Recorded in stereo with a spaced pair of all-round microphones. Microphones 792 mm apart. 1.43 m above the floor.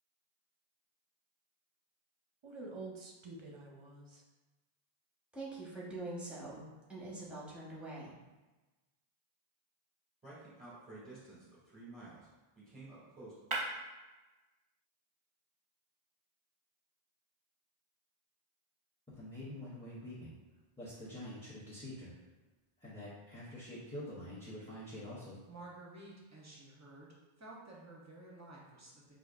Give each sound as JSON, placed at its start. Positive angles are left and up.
{"t": 2.4, "sound": "a woman speaking", "side_deg": -40, "distance_m": 0.6}
{"t": 5.3, "sound": "a woman speaking", "side_deg": 0, "distance_m": 0.9}
{"t": 10.2, "sound": "a man speaking", "side_deg": -10, "distance_m": 2.0}
{"t": 13.5, "sound": "breaking glass", "side_deg": -40, "distance_m": 0.7}
{"t": 19.1, "sound": "a man speaking", "side_deg": 10, "distance_m": 0.7}
{"t": 25.5, "sound": "a woman speaking", "side_deg": -20, "distance_m": 0.7}